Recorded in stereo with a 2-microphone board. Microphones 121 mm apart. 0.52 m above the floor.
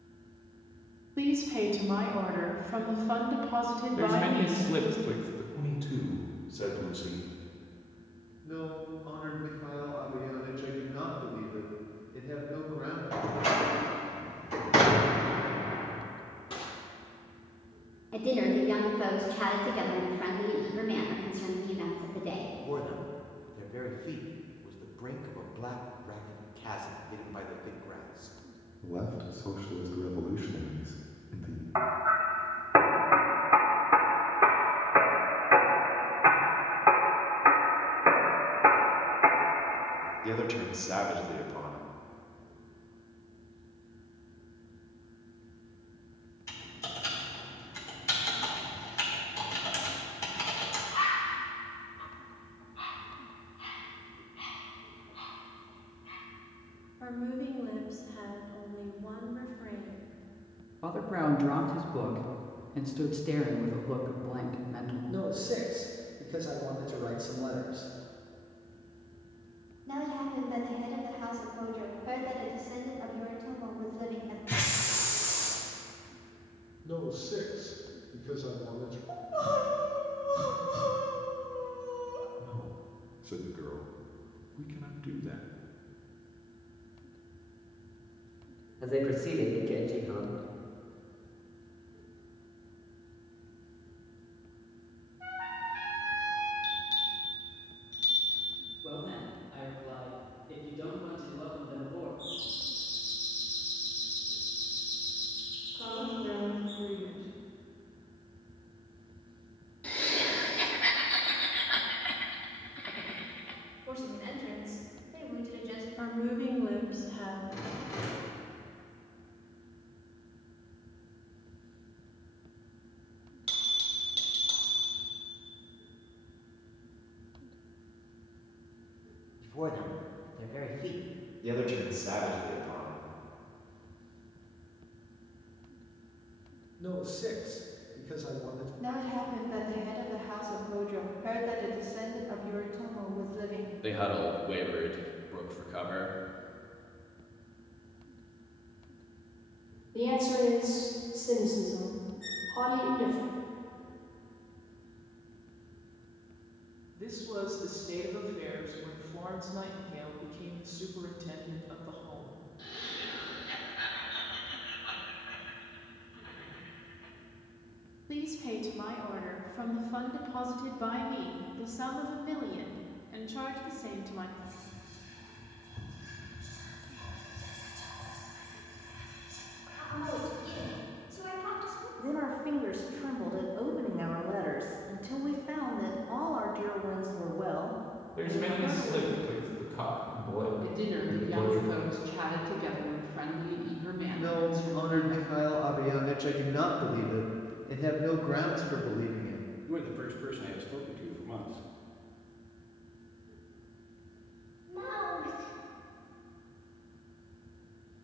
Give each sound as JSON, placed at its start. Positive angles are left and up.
{"t": 1.2, "sound": "a woman speaking", "side_deg": -20, "distance_m": 0.7}
{"t": 4.0, "sound": "a man speaking", "side_deg": 20, "distance_m": 0.6}
{"t": 5.5, "sound": "a man speaking", "side_deg": 60, "distance_m": 1.5}
{"t": 8.4, "sound": "a man speaking", "side_deg": 40, "distance_m": 1.1}
{"t": 13.1, "sound": "a door slam", "side_deg": 75, "distance_m": 2.0}
{"t": 16.5, "sound": "crushing", "side_deg": 45, "distance_m": 0.8}
{"t": 18.1, "sound": "a woman speaking", "side_deg": 15, "distance_m": 0.8}
{"t": 22.6, "sound": "a man speaking", "side_deg": 40, "distance_m": 0.8}
{"t": 28.8, "sound": "a man speaking", "side_deg": 20, "distance_m": 0.6}
{"t": 31.8, "sound": "hammering", "side_deg": -25, "distance_m": 0.7}
{"t": 40.2, "sound": "a man speaking", "side_deg": 5, "distance_m": 0.7}
{"t": 46.5, "sound": "typing on a keyboard", "side_deg": 25, "distance_m": 1.0}
{"t": 50.9, "sound": "a bird", "side_deg": 50, "distance_m": 0.6}
{"t": 57.0, "sound": "a woman speaking", "side_deg": 25, "distance_m": 0.8}
{"t": 60.8, "sound": "a man speaking", "side_deg": 5, "distance_m": 0.8}
{"t": 65.1, "sound": "a man speaking", "side_deg": -40, "distance_m": 0.9}
{"t": 69.9, "sound": "a woman speaking", "side_deg": -40, "distance_m": 1.2}
{"t": 74.5, "sound": "a hiss", "side_deg": 20, "distance_m": 0.9}
{"t": 76.8, "sound": "a man speaking", "side_deg": 45, "distance_m": 1.2}
{"t": 79.1, "sound": "crying", "side_deg": 45, "distance_m": 0.9}
{"t": 82.4, "sound": "a man speaking", "side_deg": -10, "distance_m": 0.6}
{"t": 88.8, "sound": "a man speaking", "side_deg": 0, "distance_m": 1.3}
{"t": 95.2, "sound": "a trumpet", "side_deg": -20, "distance_m": 1.0}
{"t": 96.6, "sound": "a bell", "side_deg": 30, "distance_m": 1.3}
{"t": 98.8, "sound": "a man speaking", "side_deg": 25, "distance_m": 1.7}
{"t": 102.2, "sound": "a doorbell", "side_deg": 25, "distance_m": 1.7}
{"t": 105.7, "sound": "a woman speaking", "side_deg": 55, "distance_m": 2.0}
{"t": 109.8, "sound": "laughter", "side_deg": 15, "distance_m": 0.6}
{"t": 113.9, "sound": "a woman speaking", "side_deg": -25, "distance_m": 1.7}
{"t": 116.0, "sound": "a woman speaking", "side_deg": 15, "distance_m": 0.8}
{"t": 117.5, "sound": "a rattle", "side_deg": 30, "distance_m": 1.0}
{"t": 123.5, "sound": "a bell", "side_deg": -55, "distance_m": 1.2}
{"t": 129.4, "sound": "a man speaking", "side_deg": 35, "distance_m": 0.8}
{"t": 131.4, "sound": "a man speaking", "side_deg": -40, "distance_m": 1.2}
{"t": 136.8, "sound": "a man speaking", "side_deg": 5, "distance_m": 1.1}
{"t": 138.8, "sound": "a woman speaking", "side_deg": -20, "distance_m": 0.9}
{"t": 143.8, "sound": "a man speaking", "side_deg": 5, "distance_m": 0.7}
{"t": 149.9, "sound": "a woman speaking", "side_deg": 40, "distance_m": 2.0}
{"t": 152.2, "sound": "a squeak", "side_deg": 5, "distance_m": 0.9}
{"t": 156.9, "sound": "a woman speaking", "side_deg": -20, "distance_m": 0.9}
{"t": 162.6, "sound": "laughter", "side_deg": 40, "distance_m": 1.2}
{"t": 168.1, "sound": "a woman speaking", "side_deg": 25, "distance_m": 0.7}
{"t": 174.4, "sound": "whispering", "side_deg": -25, "distance_m": 1.5}
{"t": 179.8, "sound": "a woman speaking", "side_deg": 60, "distance_m": 1.7}
{"t": 182.0, "sound": "a woman speaking", "side_deg": -15, "distance_m": 0.7}
{"t": 188.2, "sound": "a man speaking", "side_deg": 15, "distance_m": 1.6}
{"t": 190.6, "sound": "a woman speaking", "side_deg": -40, "distance_m": 1.0}
{"t": 194.2, "sound": "a man speaking", "side_deg": 35, "distance_m": 0.8}
{"t": 199.7, "sound": "a man speaking", "side_deg": -15, "distance_m": 0.9}
{"t": 204.7, "sound": "a child speaking", "side_deg": -40, "distance_m": 1.5}